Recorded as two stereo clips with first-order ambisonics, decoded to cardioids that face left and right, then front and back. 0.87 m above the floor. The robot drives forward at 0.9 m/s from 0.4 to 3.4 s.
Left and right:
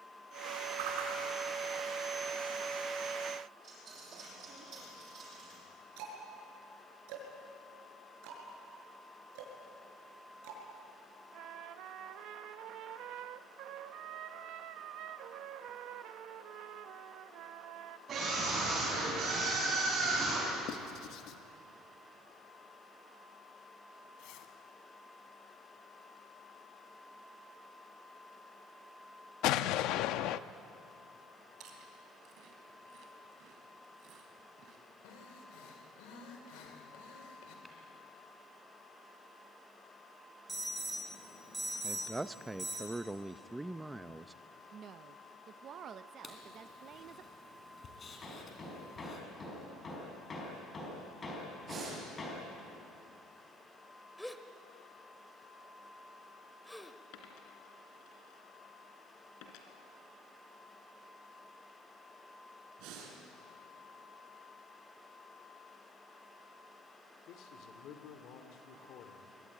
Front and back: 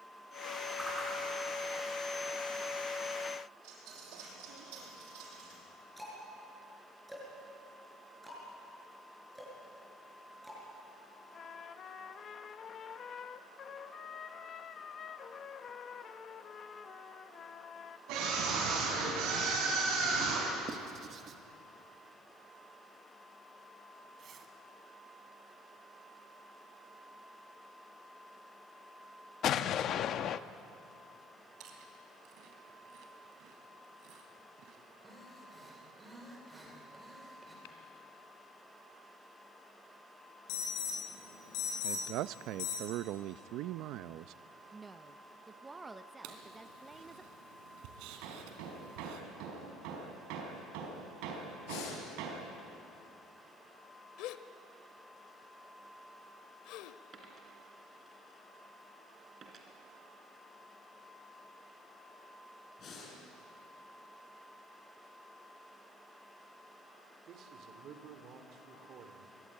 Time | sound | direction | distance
0.8 | a whoosh | 90° right | 8.5 m
3.6 | a dropped coin | 155° right | 8.5 m
6.0 | ticking | 95° right | 6.5 m
11.3 | a trumpet | 55° right | 0.8 m
18.1 | a scream | 155° right | 5.5 m
20.7 | writing | 125° left | 1.6 m
24.2 | a zipper | 120° left | 1.9 m
29.4 | an explosion | 55° left | 0.6 m
31.6 | chewing | 140° right | 3.5 m
35.0 | breathing | 100° left | 4 m
37.6 | tapping | straight ahead | 3 m
40.5 | an alarm | 5° right | 8 m
41.8 | a man speaking | 170° right | 0.5 m
44.7 | a woman speaking | 110° right | 0.6 m
46.2 | writing | 160° left | 3 m
48.2 | hammering | 160° left | 4.5 m
51.6 | breathing | 20° right | 7.5 m
54.2 | a gasp | 5° left | 0.9 m
57.1 | a dropped coin | 115° left | 3 m
62.8 | breathing | 60° right | 6 m
67.3 | a man speaking | 130° left | 2.5 m